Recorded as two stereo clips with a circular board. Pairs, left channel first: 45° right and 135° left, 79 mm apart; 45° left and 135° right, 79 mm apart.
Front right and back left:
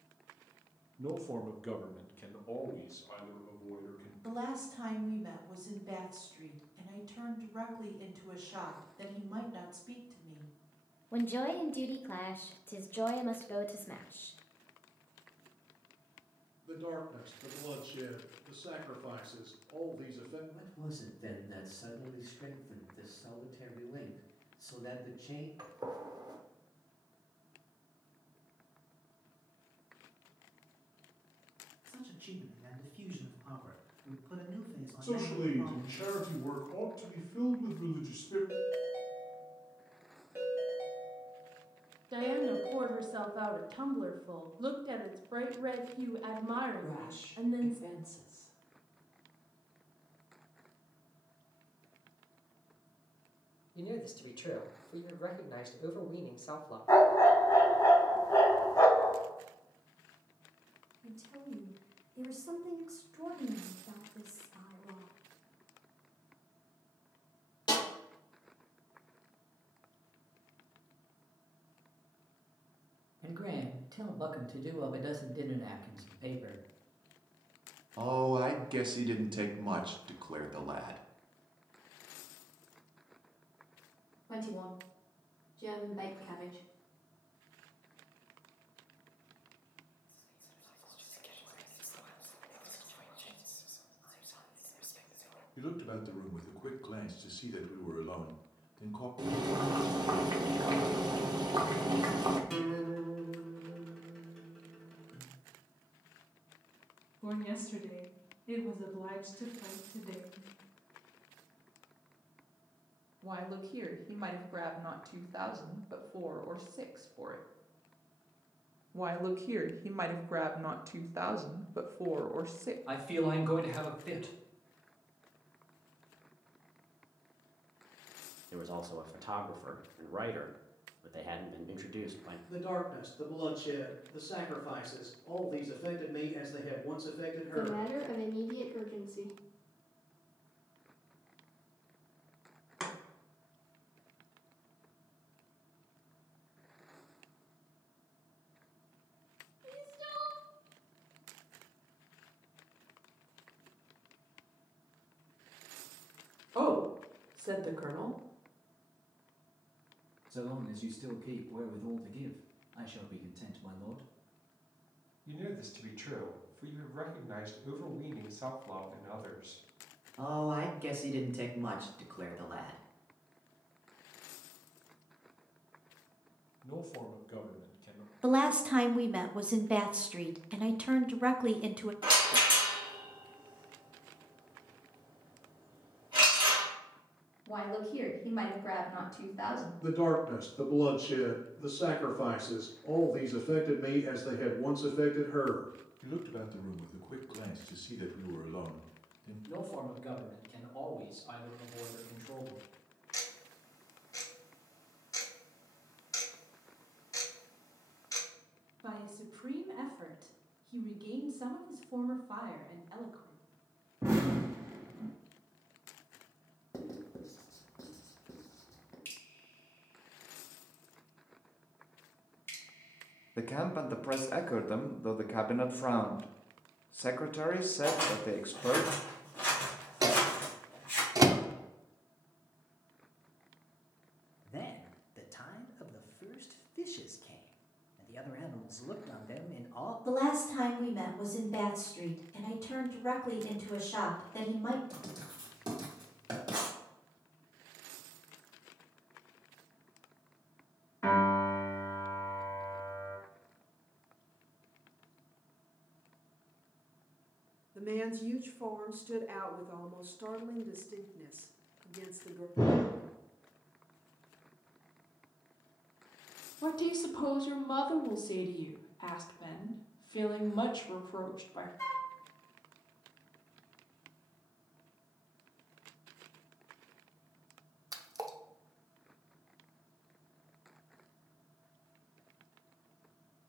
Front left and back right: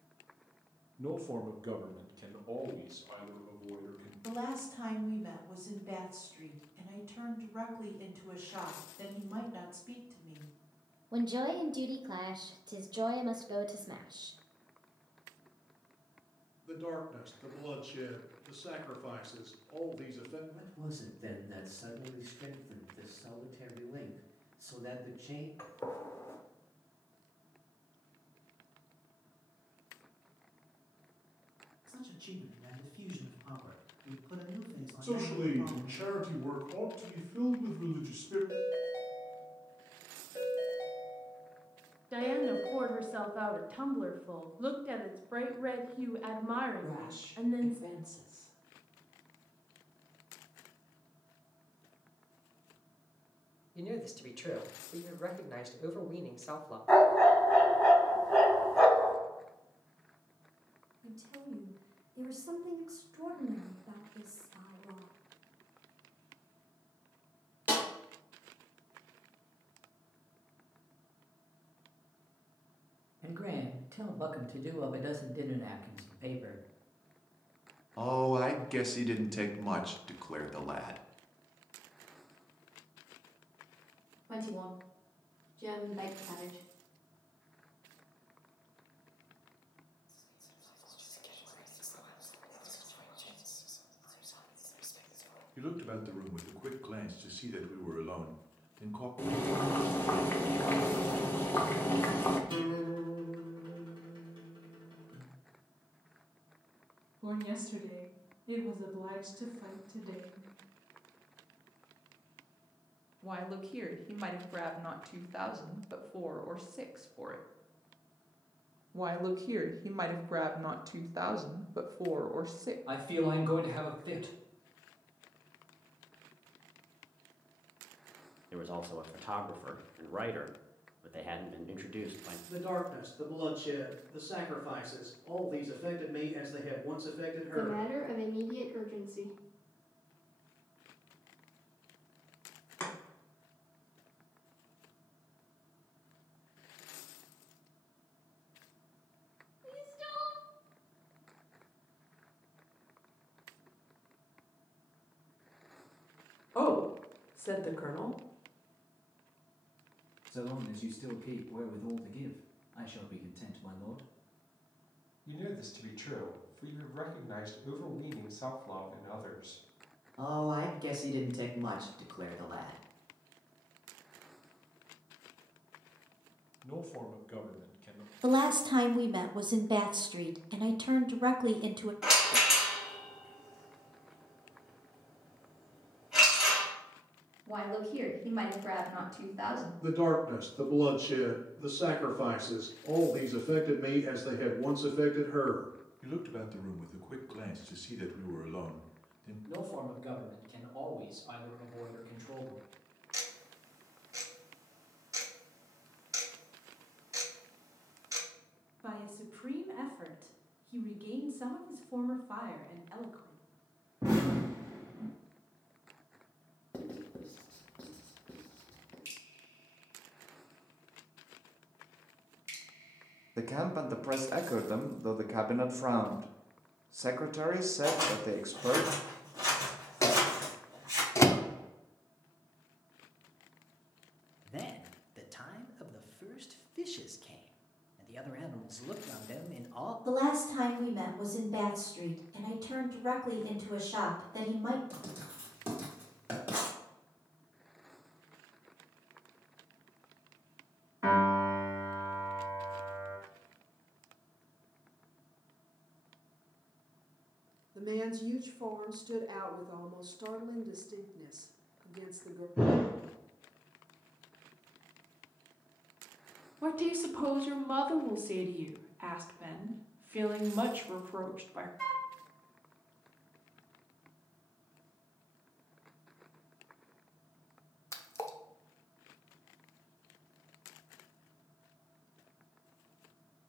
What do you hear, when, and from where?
1.0 s a man speaking: 155° left, 0.5 m; by 4.1 s 85° right, 2.0 m
4.2 s a woman speaking: 170° left, 1.8 m
11.1 s a woman speaking: 110° right, 0.6 m
16.6 s a man speaking: 140° left, 1.0 m
20.5 s a man speaking: 80° right, 1.9 m
25.6 s a gunshot: 105° left, 0.7 m
31.9 s a man speaking: 160° right, 1.5 m
35.0 s a man speaking: 80° right, 2.5 m
38.5 s a ringtone: 175° right, 1.3 m
42.1 s a woman speaking: 155° left, 0.8 m
46.8 s a woman speaking: 100° right, 2 m
53.8 s a man speaking: 45° right, 1.0 m
56.9 s a dog barking: 40° right, 1.5 m
61.0 s a woman speaking: straight behind, 1.2 m
67.7 s a snare drum: 65° right, 2 m
73.2 s a man speaking: 170° left, 0.8 m
78.0 s a man speaking: 135° left, 0.7 m
84.3 s a woman speaking: 70° right, 2.5 m
90.1 s whispering: 25° left, 0.6 m
95.6 s a man speaking: 65° right, 0.8 m
99.2 s boiling: 110° left, 0.7 m
102.5 s a guitar: 130° right, 1.2 m
107.2 s a woman speaking: 115° right, 1.5 m
113.2 s a woman speaking: 145° left, 0.7 m
118.9 s a woman speaking: 175° right, 0.5 m
122.9 s a man speaking: 140° right, 1.4 m
128.5 s a man speaking: 160° left, 0.6 m
132.5 s a man speaking: 65° right, 1.2 m
137.5 s a woman speaking: 70° right, 2 m
142.8 s chopping: 55° left, 1.2 m
149.6 s crying: 150° left, 0.7 m
156.6 s a woman speaking: 110° left, 0.9 m
160.3 s a man speaking: 105° left, 1.5 m
165.3 s a man speaking: 95° left, 1.0 m
170.2 s a man speaking: 165° right, 1.4 m
176.6 s a man speaking: 25° right, 0.8 m
178.2 s a woman speaking: 150° right, 0.5 m
182.0 s a rattle: 145° left, 1.5 m
187.5 s a woman speaking: 90° right, 2 m
189.8 s a man speaking: 90° right, 2.5 m
196.0 s a man speaking: 40° right, 1.2 m
199.5 s a man speaking: 110° right, 2 m
203.1 s ticking: 90° right, 0.7 m
208.8 s a woman speaking: 160° left, 1.1 m
214.0 s an explosion: 175° right, 1.5 m
216.7 s writing: 20° right, 0.9 m
219.1 s dripping: 95° right, 1.4 m
223.4 s a man speaking: 100° right, 0.6 m
227.8 s scissors: 105° right, 2 m
230.0 s a microwave: 95° left, 0.5 m
234.4 s a man speaking: 45° right, 0.6 m
240.1 s a woman speaking: 100° right, 2 m
244.9 s writing: 160° left, 1.6 m
251.0 s a piano: 95° right, 2.5 m
257.8 s a woman speaking: 160° right, 0.6 m
262.6 s a thud: 55° right, 2.5 m
266.6 s a woman speaking: 65° right, 0.8 m
271.8 s a flute: 40° right, 1.3 m
277.9 s a splash: 100° left, 0.5 m